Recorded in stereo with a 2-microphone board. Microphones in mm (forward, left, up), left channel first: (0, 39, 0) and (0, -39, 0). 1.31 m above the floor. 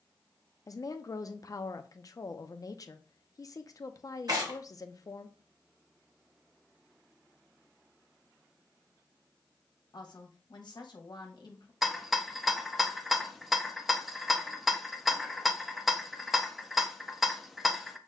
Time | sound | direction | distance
0.7 | a woman speaking | 50° left (ahead or behind) | 0.5 m
4.3 | tearing paper | 55° right (ahead or behind) | 1.3 m
9.9 | a woman speaking | 65° left (ahead or behind) | 1.3 m
11.8 | a rattle | centre (ahead or behind) | 0.5 m